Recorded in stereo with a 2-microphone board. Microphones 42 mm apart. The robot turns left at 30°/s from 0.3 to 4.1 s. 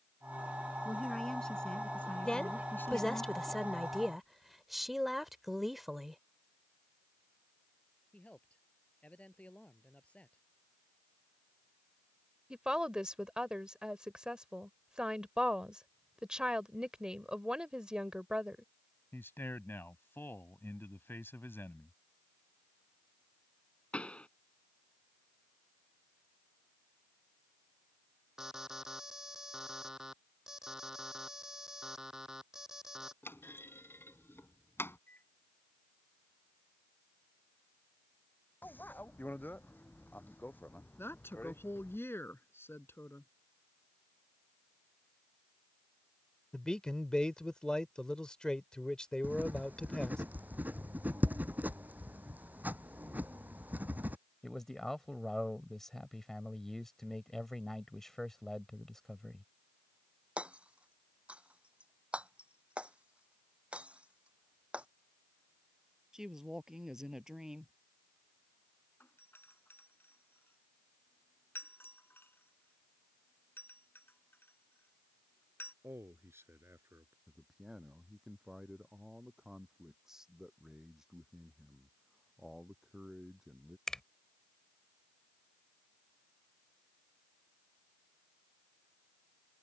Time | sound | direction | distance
0.8 | a woman speaking | 175° right | ?
2.2 | a woman speaking | 20° left (ahead or behind) | ?
8.1 | a man speaking | 35° left (ahead or behind) | ?
12.5 | a woman speaking | 20° right (ahead or behind) | ?
19.1 | a man speaking | 65° left (ahead or behind) | ?
23.9 | a pop | 30° left (ahead or behind) | ?
28.4 | an alarm | 10° right (ahead or behind) | ?
33.2 | a clunk | 70° left (ahead or behind) | ?
35.1 | a microwave | 50° left (ahead or behind) | ?
38.6 | a bicycle bell | 50° left (ahead or behind) | ?
41.0 | a woman speaking | 75° left (ahead or behind) | ?
46.5 | a man speaking | 20° left (ahead or behind) | ?
49.2 | writing | 40° right (ahead or behind) | ?
54.4 | a man speaking | 10° left (ahead or behind) | ?
60.4 | hammering | 25° right (ahead or behind) | ?
66.1 | a woman speaking | 10° right (ahead or behind) | ?
69.0 | a doorbell | 65° left (ahead or behind) | ?
75.8 | a man speaking | 75° right (ahead or behind) | ?
77.3 | a man speaking | 10° right (ahead or behind) | ?
83.9 | a finger snap | 15° left (ahead or behind) | ?